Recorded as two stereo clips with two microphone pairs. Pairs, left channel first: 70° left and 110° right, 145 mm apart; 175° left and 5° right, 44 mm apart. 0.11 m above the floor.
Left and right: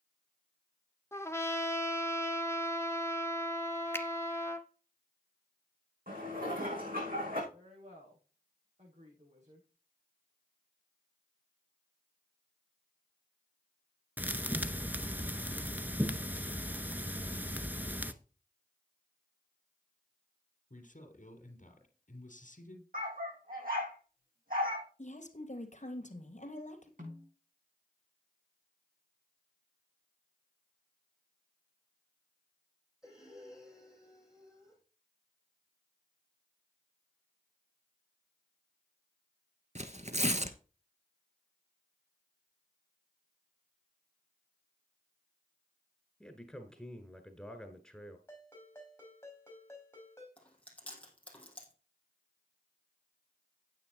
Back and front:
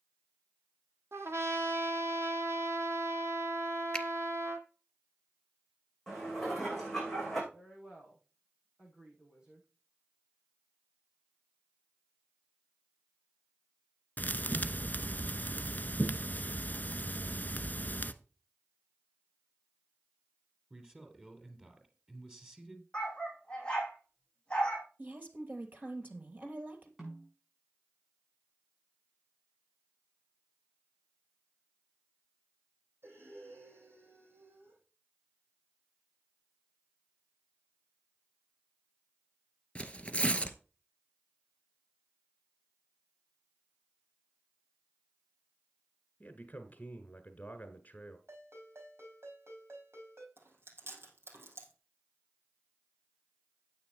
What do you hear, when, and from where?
1.1 s a trumpet: 5° right, 1.0 m
3.9 s a finger snap: 130° left, 1.2 m
6.1 s dishes clattering: 100° right, 6 m
7.5 s a woman speaking: 75° right, 8 m
14.2 s a thud: straight behind, 0.7 m
20.7 s a man speaking: 60° left, 3 m
22.9 s a dog barking: 115° right, 3 m
25.0 s a woman speaking: 40° left, 3 m
27.0 s a snare drum: 85° right, 8.5 m
33.0 s breathing: 25° right, 6.5 m
39.8 s tearing paper: 130° right, 1.1 m
46.2 s a man speaking: 155° left, 1.4 m
48.3 s a ringtone: 5° right, 5 m
50.4 s chewing: 15° right, 3.5 m